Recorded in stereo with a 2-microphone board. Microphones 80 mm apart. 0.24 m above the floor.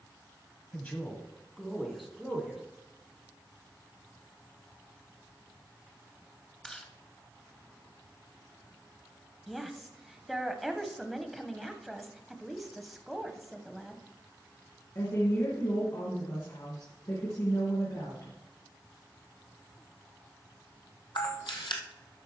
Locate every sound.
0.7 s a man speaking: 20° left (ahead or behind), 1.2 m; by 2.6 s 5° right (ahead or behind), 3 m
6.6 s chewing: 10° left (ahead or behind), 1.2 m
9.5 s a woman speaking: centre (ahead or behind), 1.1 m
14.9 s a woman speaking: 55° left (ahead or behind), 3 m
21.2 s a camera shutter: 80° left, 1.4 m